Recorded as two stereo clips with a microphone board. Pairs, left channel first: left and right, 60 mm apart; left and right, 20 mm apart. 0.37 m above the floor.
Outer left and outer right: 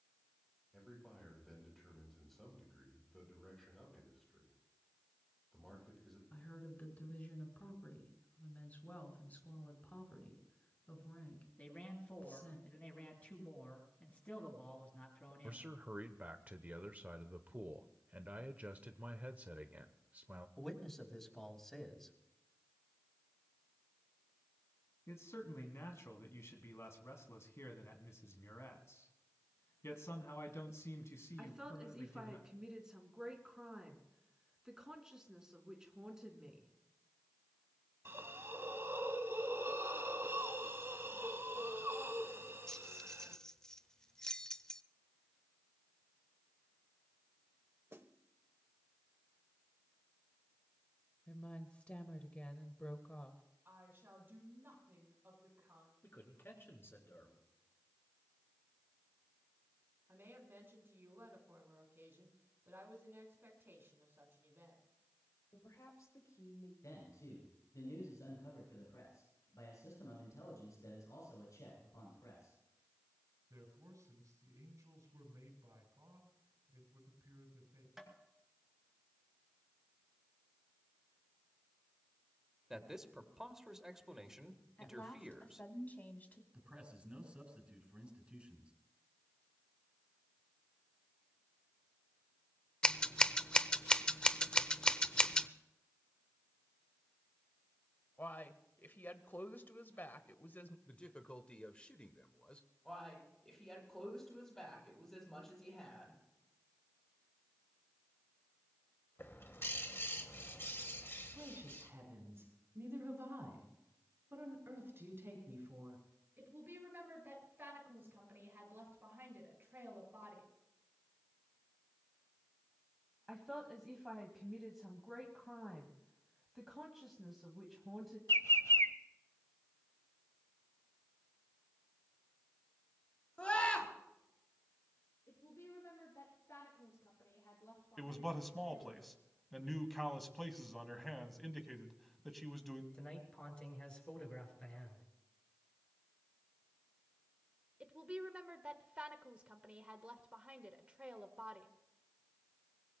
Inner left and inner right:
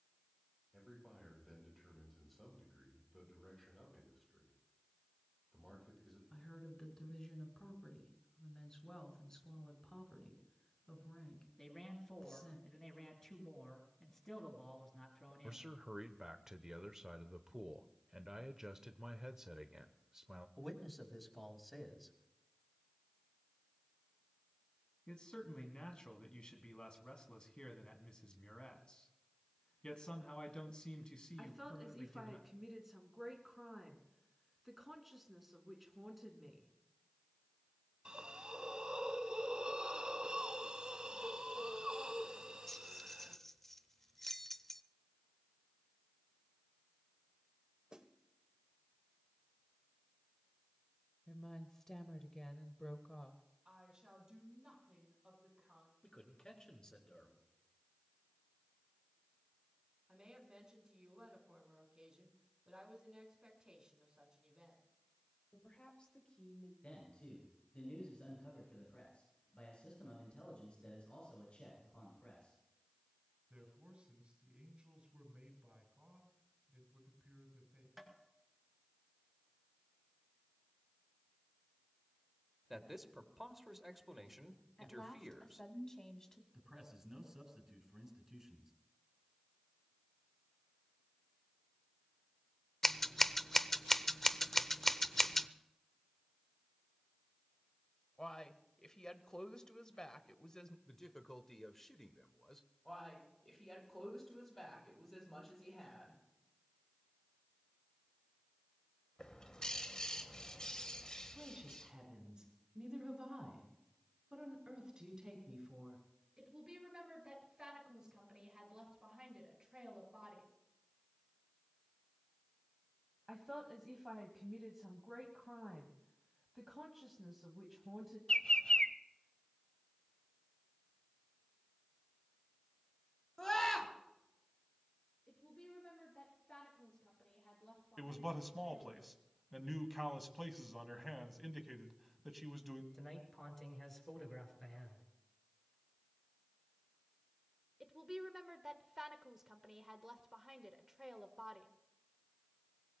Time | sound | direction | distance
0.7 | a man speaking | 5° left (ahead or behind) | 9 m
6.3 | a woman speaking | 30° left (ahead or behind) | 5 m
11.6 | a man speaking | 25° left (ahead or behind) | 7 m
15.4 | a man speaking | 30° right (ahead or behind) | 0.9 m
20.6 | a man speaking | 5° left (ahead or behind) | 2.5 m
25.1 | a man speaking | 55° left (ahead or behind) | 2.5 m
31.4 | a woman speaking | 10° right (ahead or behind) | 3.5 m
38.0 | a hiss | 50° right (ahead or behind) | 1.4 m
42.7 | keys jangling | 10° left (ahead or behind) | 0.6 m
47.9 | a snare drum | 45° right (ahead or behind) | 1.0 m
51.3 | a woman speaking | 25° left (ahead or behind) | 1.2 m
53.6 | a woman speaking | 35° right (ahead or behind) | 10 m
56.0 | a man speaking | 45° left (ahead or behind) | 5 m
60.1 | a woman speaking | 40° right (ahead or behind) | 4 m
65.5 | a woman speaking | 70° left (ahead or behind) | 6.5 m
66.8 | a man speaking | 80° left | 7.5 m
73.5 | a man speaking | 80° right | 6.5 m
78.0 | tapping | 5° right (ahead or behind) | 5 m
82.7 | a man speaking | 10° right (ahead or behind) | 1.6 m
84.8 | a woman speaking | 30° left (ahead or behind) | 3 m
86.5 | a man speaking | 20° right (ahead or behind) | 5 m
92.8 | scissors | 15° left (ahead or behind) | 0.7 m
98.2 | a man speaking | 35° left (ahead or behind) | 1.3 m
100.9 | a man speaking | 20° left (ahead or behind) | 1.0 m
102.8 | a man speaking | 10° left (ahead or behind) | 9.5 m
109.2 | a bird | 45° left (ahead or behind) | 1.8 m
111.3 | a woman speaking | 45° right (ahead or behind) | 6 m
116.4 | a woman speaking | 40° right (ahead or behind) | 8 m
123.3 | a woman speaking | 5° right (ahead or behind) | 1.9 m
128.3 | a bird | 60° left (ahead or behind) | 0.8 m
133.4 | a scream | 25° left (ahead or behind) | 5 m
135.3 | a woman speaking | 65° left (ahead or behind) | 5 m
138.0 | a man speaking | centre (ahead or behind) | 2.0 m
142.9 | a man speaking | 15° left (ahead or behind) | 6 m
147.8 | a woman speaking | 25° right (ahead or behind) | 1.1 m